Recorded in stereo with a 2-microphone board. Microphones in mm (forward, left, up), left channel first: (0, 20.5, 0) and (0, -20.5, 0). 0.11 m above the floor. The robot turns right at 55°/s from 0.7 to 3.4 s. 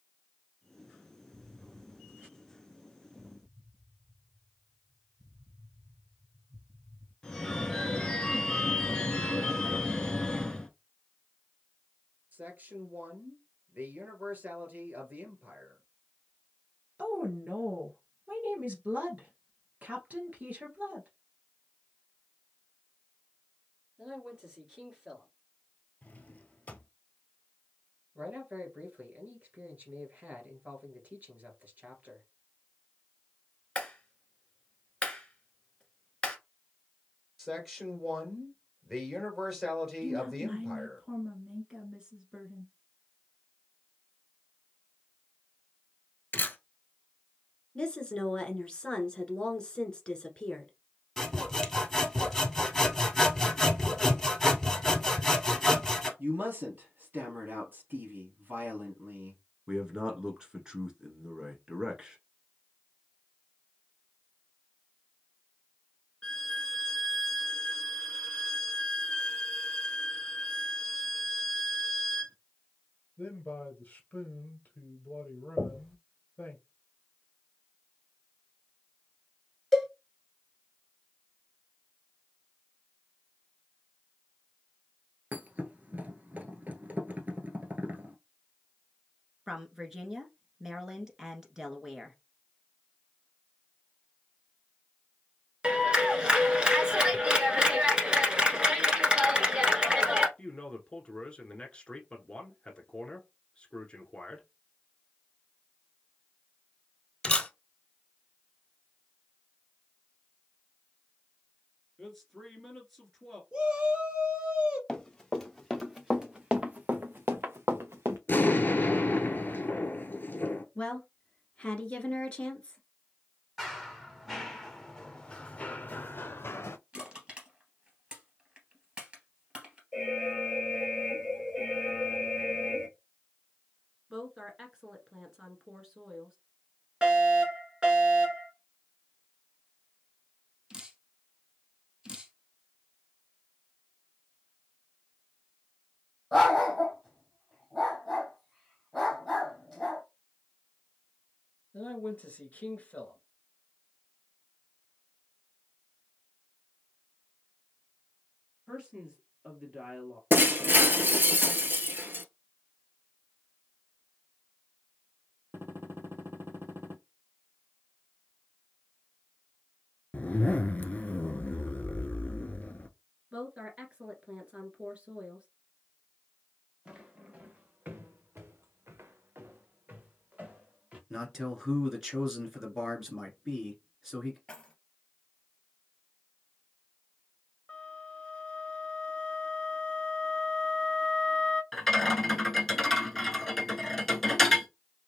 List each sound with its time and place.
1.3 s an explosion: 50° left (ahead or behind), 2.5 m; by 7.1 s 50° right (ahead or behind), 2.5 m
7.2 s a phone ringing: 15° left (ahead or behind), 0.7 m
12.3 s a man speaking: 45° right (ahead or behind), 1.8 m
17.0 s a woman speaking: 35° right (ahead or behind), 1.4 m
24.0 s a man speaking: 15° right (ahead or behind), 2 m
26.0 s a drawer: 40° left (ahead or behind), 0.8 m
28.1 s a man speaking: 40° right (ahead or behind), 2 m
33.8 s a clap: 20° left (ahead or behind), 1.5 m
37.4 s a man speaking: 5° right (ahead or behind), 2 m
40.0 s a woman speaking: 20° right (ahead or behind), 1.3 m
46.3 s a camera shutter: 45° left (ahead or behind), 0.9 m
47.8 s a woman speaking: 20° left (ahead or behind), 1.3 m
51.2 s sawing: 5° left (ahead or behind), 1.9 m
56.2 s a man speaking: 50° right (ahead or behind), 2.5 m
59.7 s a man speaking: 20° right (ahead or behind), 1.1 m
66.2 s a violin: 20° left (ahead or behind), 0.7 m
73.2 s a man speaking: 30° left (ahead or behind), 1.2 m
75.6 s knocking: 5° right (ahead or behind), 1.9 m
79.7 s a cowbell: centre (ahead or behind), 0.8 m
85.3 s a thud: 40° right (ahead or behind), 1.0 m
89.5 s a woman speaking: 10° right (ahead or behind), 1.2 m
95.6 s a clap: 20° right (ahead or behind), 1.0 m
100.4 s a man speaking: 25° left (ahead or behind), 1.1 m
107.2 s a camera shutter: 20° left (ahead or behind), 1.1 m
112.0 s a man speaking: 5° left (ahead or behind), 1.4 m
113.5 s a shout: 15° right (ahead or behind), 2 m
114.9 s running footsteps: 15° left (ahead or behind), 1.4 m; by 118.2 s 90° right, 1.0 m
118.3 s an explosion: 50° left (ahead or behind), 0.8 m
120.8 s a woman speaking: 25° left (ahead or behind), 1.3 m
123.6 s running footsteps: 5° right (ahead or behind), 1.8 m; by 126.8 s 80° left, 0.8 m
126.9 s crushing: 25° right (ahead or behind), 2.5 m
129.9 s an alarm: 5° left (ahead or behind), 1.6 m
134.1 s a woman speaking: 15° right (ahead or behind), 1.2 m
137.0 s a fire alarm: 20° right (ahead or behind), 2 m
140.7 s dripping: 15° right (ahead or behind), 1.0 m
146.3 s a dog barking: centre (ahead or behind), 1.9 m
151.7 s a man speaking: 35° left (ahead or behind), 1.4 m
158.7 s a man speaking: 25° right (ahead or behind), 1.8 m
160.3 s breaking glass: 55° right (ahead or behind), 0.8 m
165.5 s a gunshot: 70° right (ahead or behind), 0.7 m
170.1 s a zipper: 35° left (ahead or behind), 0.7 m
173.3 s a woman speaking: 30° right (ahead or behind), 1.5 m
176.8 s footsteps: 30° right (ahead or behind), 1.3 m
181.1 s a man speaking: 10° right (ahead or behind), 1.5 m
184.5 s keys jangling: 20° left (ahead or behind), 1.3 m
187.7 s a flute: 25° left (ahead or behind), 0.6 m
191.7 s a rattle: 5° left (ahead or behind), 0.7 m